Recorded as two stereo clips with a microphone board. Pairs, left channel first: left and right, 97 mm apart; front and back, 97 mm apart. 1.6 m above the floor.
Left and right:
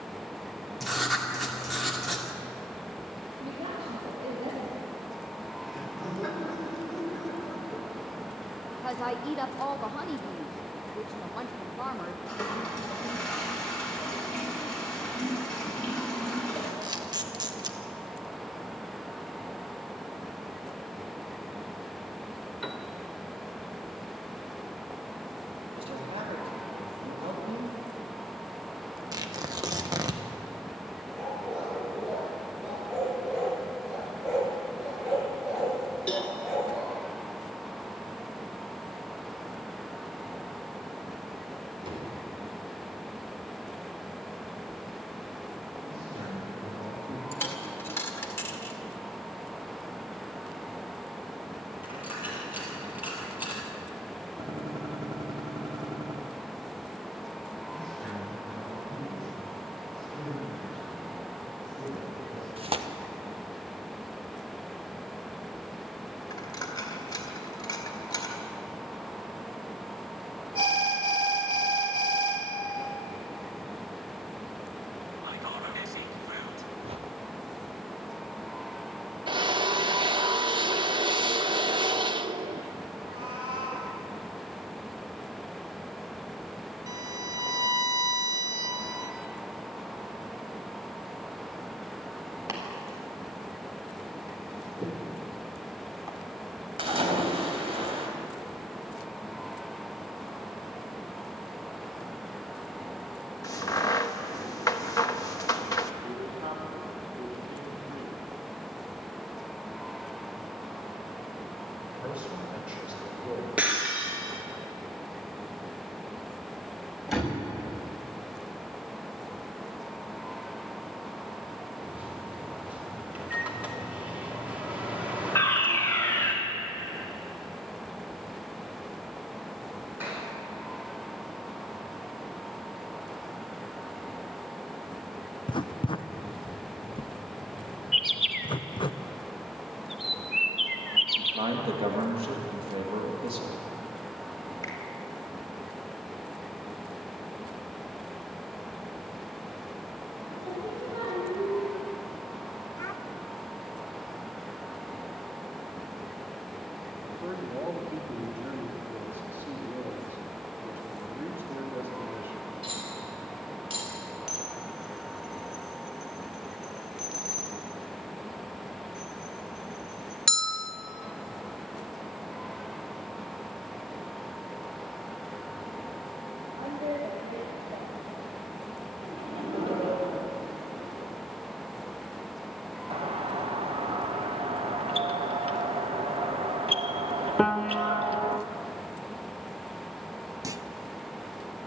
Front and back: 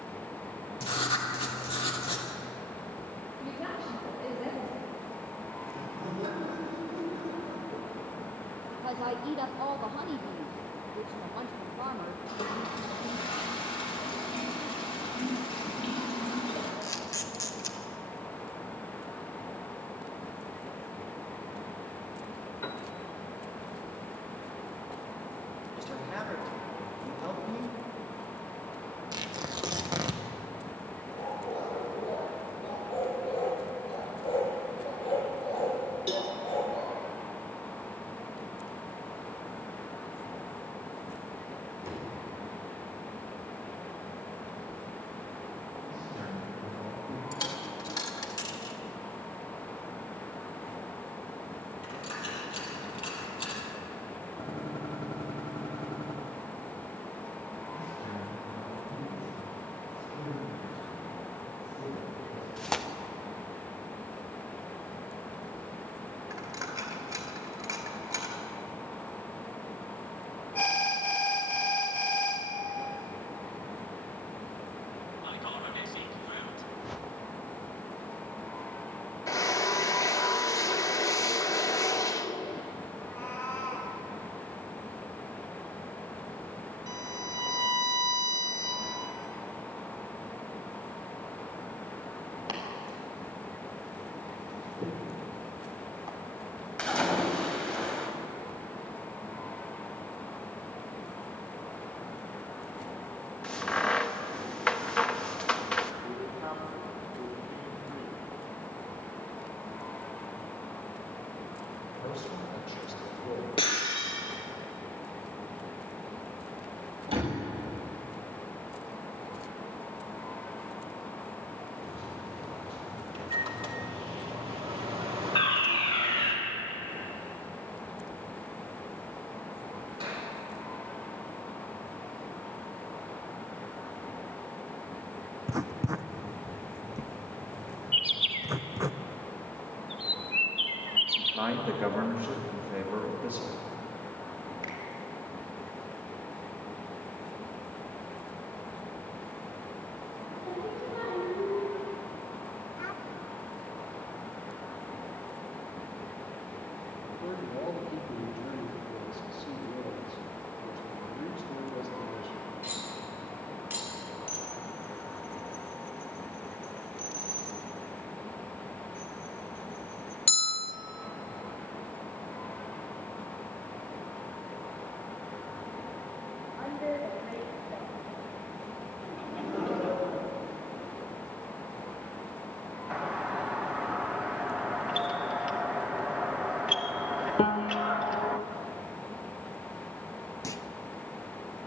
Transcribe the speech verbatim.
Because I eat up all the honeybees, which the Munchkin farmers. Graceful entrance to the room. Find the governorship in favor of Thistle. According to all the people who journeyed with us, see roads, yes, when they reach their destination. Under the great stone.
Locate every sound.
0.8 s writing: straight ahead, 3 m
3.4 s a woman speaking: 85° right, 3.5 m
5.6 s laughter: straight behind, 4.5 m
8.7 s a woman speaking: 175° left, 0.7 m
12.3 s a toilet flushing: 10° left, 5 m
16.8 s a camera shutter: 50° right, 1.2 m
22.6 s a piano: straight ahead, 1.4 m
25.7 s a man speaking: 95° right, 3.5 m
29.1 s tearing paper: 135° right, 1.2 m
31.1 s a dog barking: 10° right, 9.5 m
36.1 s a cowbell: 165° left, 2.5 m
41.8 s a door slam: 120° right, 4.5 m
45.8 s a man speaking: 135° right, 5 m
47.3 s a dropped coin: 30° left, 1.9 m
51.8 s a dropped coin: 20° right, 4 m
54.4 s a gunshot: 45° right, 3.5 m
57.7 s a man speaking: straight ahead, 9.5 m
62.6 s tearing paper: 85° right, 1.1 m
66.3 s a dropped coin: 135° left, 2.5 m
70.5 s an alarm: 70° right, 3 m
75.2 s whispering: 35° right, 1.1 m
76.8 s a whoosh: 90° right, 0.8 m
79.3 s a drill: 55° right, 0.6 m
83.0 s a cat meowing: 65° right, 4 m
86.9 s a violin: 140° right, 1.0 m
92.5 s chopping: 145° right, 3.5 m
96.8 s a splash: 80° right, 3.5 m
103.4 s a crack: 75° left, 1.0 m
106.0 s a man speaking: 125° right, 4 m
111.8 s a man speaking: 15° right, 5.5 m
113.6 s breaking glass: 15° right, 4.5 m
117.1 s a door slam: 175° right, 7.5 m
121.8 s a microwave: 165° right, 2.5 m
125.3 s a fire alarm: 25° left, 4.5 m
129.9 s a clap: 160° right, 6.5 m
135.5 s writing: 120° left, 0.6 m
137.9 s a bird: straight behind, 1.2 m
141.2 s a man speaking: 110° right, 2.5 m
144.6 s a finger snap: 145° left, 3 m
150.3 s singing: 40° right, 7.5 m
152.8 s a child speaking: 35° left, 1.0 m
157.0 s a man speaking: 25° right, 2.5 m
162.6 s cutlery clinking: 115° right, 5 m
164.3 s dishes clattering: 5° right, 3.5 m
170.3 s a bell: 5° left, 0.6 m
176.6 s a woman speaking: 85° right, 2.5 m
179.0 s laughter: 90° right, 5.5 m
182.9 s a doorbell: 100° right, 1.1 m
187.4 s a piano: 5° left, 0.5 m
190.4 s a clunk: 45° right, 0.5 m